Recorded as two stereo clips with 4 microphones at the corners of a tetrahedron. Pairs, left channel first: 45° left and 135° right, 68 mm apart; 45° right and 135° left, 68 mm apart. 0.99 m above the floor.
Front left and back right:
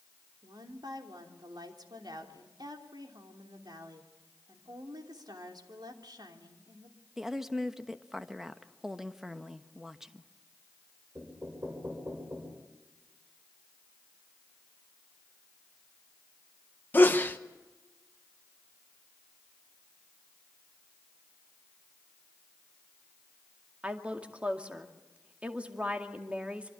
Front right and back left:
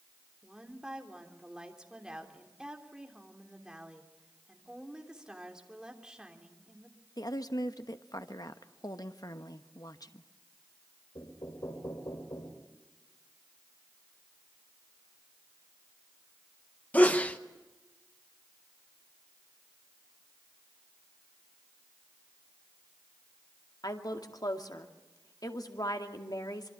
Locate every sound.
0.4 s a woman speaking: 145° right, 3 m
7.2 s a woman speaking: 55° right, 1.1 m
11.2 s knocking: 75° right, 3 m
16.9 s a sneeze: 5° left, 1.0 m
23.8 s a woman speaking: 65° right, 2 m